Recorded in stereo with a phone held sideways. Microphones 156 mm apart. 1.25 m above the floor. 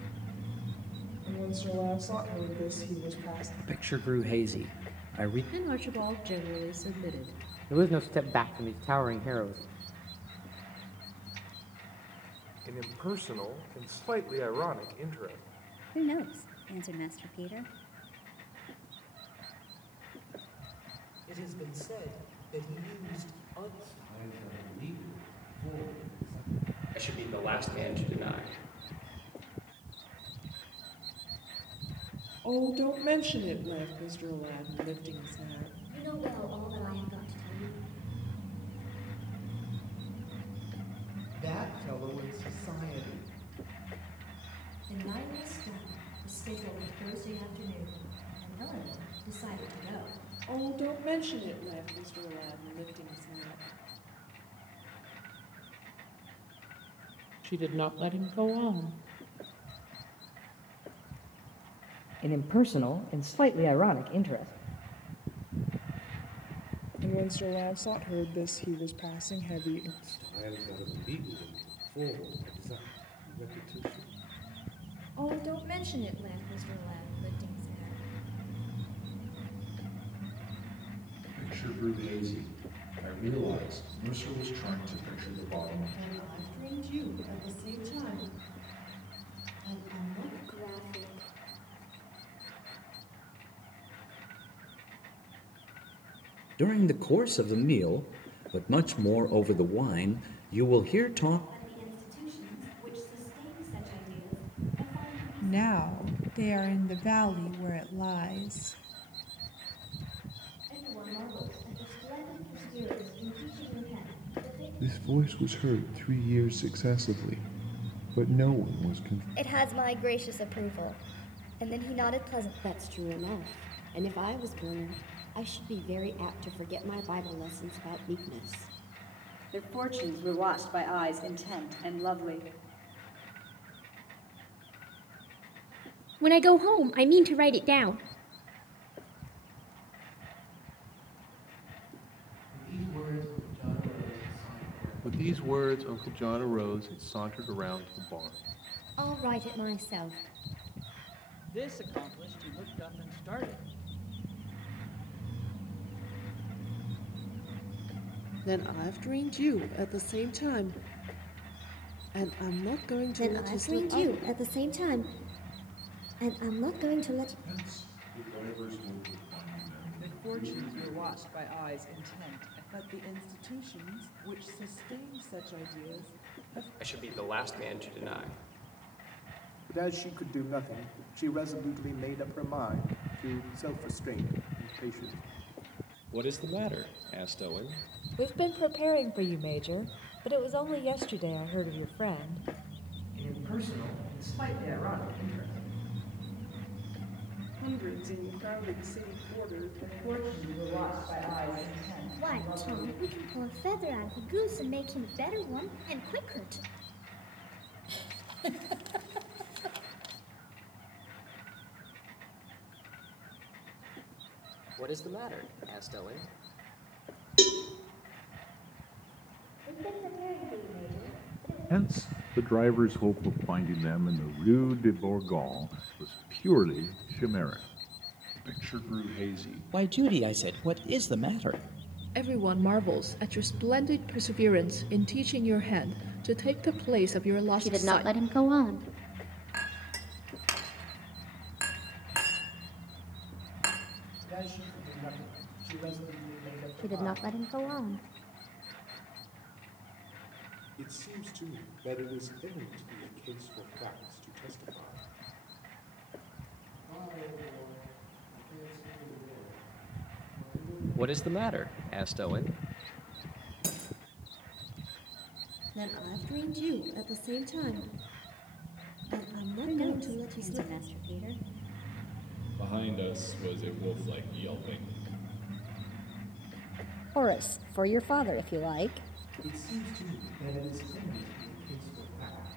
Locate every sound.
1.3 s a woman speaking: 35° right (ahead or behind), 5.5 m; by 3.5 s 5° left (ahead or behind), 4.5 m
3.6 s a man speaking: 15° right (ahead or behind), 1.0 m
5.5 s a woman speaking: 80° right, 1.7 m
7.7 s a man speaking: 15° right (ahead or behind), 0.7 m
12.7 s a man speaking: 15° right (ahead or behind), 1.5 m
15.9 s a woman speaking: 60° left (ahead or behind), 0.9 m
21.3 s a man speaking: 20° left (ahead or behind), 5 m
23.8 s a man speaking: 55° right (ahead or behind), 8 m
26.9 s a man speaking: 85° right, 6 m
32.4 s a woman speaking: 55° right (ahead or behind), 3 m
35.9 s a woman speaking: 85° right, 7 m
41.3 s a woman speaking: 30° right (ahead or behind), 5 m
44.9 s a woman speaking: 65° right (ahead or behind), 6.5 m
50.5 s a woman speaking: 50° right (ahead or behind), 3.5 m
57.4 s a woman speaking: 50° right (ahead or behind), 1.5 m
62.2 s a man speaking: 45° left (ahead or behind), 0.7 m
67.0 s a woman speaking: 65° left (ahead or behind), 0.8 m
70.0 s a man speaking: 70° right (ahead or behind), 3.5 m
75.2 s a woman speaking: 65° right (ahead or behind), 2.5 m
81.3 s a man speaking: 80° right, 8.5 m
86.0 s a woman speaking: 55° right (ahead or behind), 8.5 m
90.5 s a woman speaking: 20° left (ahead or behind), 4 m
96.6 s a man speaking: 75° left (ahead or behind), 0.7 m
101.5 s a woman speaking: 45° right (ahead or behind), 8 m
105.4 s a woman speaking: 65° left (ahead or behind), 0.9 m
110.7 s a woman speaking: 40° right (ahead or behind), 8.5 m
114.8 s a man speaking: 70° right (ahead or behind), 0.7 m
119.4 s a woman speaking: 65° left (ahead or behind), 0.9 m
122.6 s a woman speaking: 45° right (ahead or behind), 1.9 m
129.5 s a woman speaking: 45° right (ahead or behind), 3 m
136.2 s a woman speaking: 75° right (ahead or behind), 0.5 m
142.5 s a man speaking: 45° right (ahead or behind), 9.5 m
145.0 s a man speaking: 10° right (ahead or behind), 1.3 m
149.0 s a woman speaking: 60° right (ahead or behind), 1.6 m
151.5 s a man speaking: 5° left (ahead or behind), 2 m
158.4 s a woman speaking: 80° left, 0.7 m
163.2 s a woman speaking: 65° right (ahead or behind), 1.6 m
167.4 s a man speaking: 80° right, 9.5 m
170.0 s a woman speaking: 65° right (ahead or behind), 1.9 m
172.7 s a woman speaking: 30° right (ahead or behind), 2.5 m
176.8 s a man speaking: centre (ahead or behind), 4 m
179.7 s a man speaking: 20° left (ahead or behind), 2 m
186.1 s a man speaking: 55° right (ahead or behind), 1.1 m
188.2 s a woman speaking: 35° left (ahead or behind), 0.8 m
193.2 s a man speaking: 80° right, 9.5 m
197.6 s a woman speaking: 70° right (ahead or behind), 3.5 m
199.8 s a woman speaking: 65° right (ahead or behind), 6.5 m
202.2 s a woman speaking: 70° right (ahead or behind), 1.6 m
207.9 s a giggle: 35° right (ahead or behind), 1.2 m
214.8 s a man speaking: 20° right (ahead or behind), 1.6 m
217.4 s a cowbell: 75° right (ahead or behind), 2.0 m
219.7 s a woman speaking: 45° right (ahead or behind), 5 m
221.7 s a man speaking: 5° left (ahead or behind), 0.6 m
228.3 s a man speaking: 5° right (ahead or behind), 2.5 m
229.7 s a man speaking: 40° right (ahead or behind), 0.6 m
232.2 s a woman speaking: 80° right, 0.7 m
237.6 s a woman speaking: 5° right (ahead or behind), 0.9 m
239.5 s a clink: 20° right (ahead or behind), 2 m
244.2 s a man speaking: 30° right (ahead or behind), 8.5 m
246.8 s a woman speaking: 5° left (ahead or behind), 0.7 m
250.8 s a man speaking: 50° right (ahead or behind), 3 m
256.8 s a man speaking: 40° right (ahead or behind), 7.5 m
261.0 s a man speaking: 5° right (ahead or behind), 0.8 m
263.6 s breaking glass: 75° right (ahead or behind), 4.5 m
265.8 s a woman speaking: 80° right, 2.0 m
269.7 s a woman speaking: 50° right (ahead or behind), 1.8 m
272.6 s a man speaking: 55° right (ahead or behind), 2 m
277.1 s a woman speaking: 30° left (ahead or behind), 0.5 m
279.4 s a man speaking: 55° right (ahead or behind), 10 m